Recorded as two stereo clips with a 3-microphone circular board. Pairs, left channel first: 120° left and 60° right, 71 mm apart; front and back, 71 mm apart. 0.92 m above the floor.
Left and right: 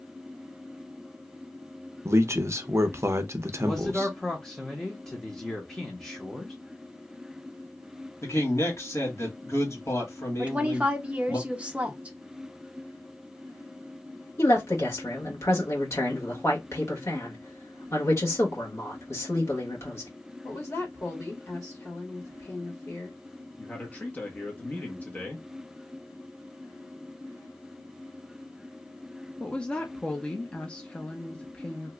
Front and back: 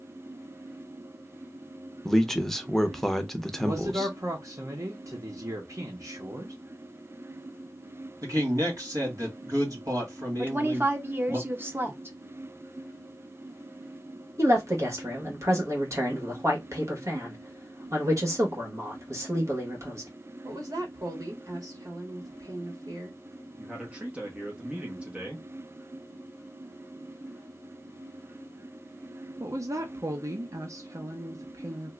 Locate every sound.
2.0 s a man speaking: 85° right, 0.6 m
3.6 s a man speaking: 165° right, 0.8 m
8.2 s a man speaking: 155° left, 1.8 m
10.4 s a woman speaking: 125° right, 0.8 m
14.4 s a man speaking: 150° left, 1.6 m
20.4 s a woman speaking: 160° left, 1.3 m
23.6 s a man speaking: 135° left, 1.0 m
29.4 s a woman speaking: 170° right, 0.6 m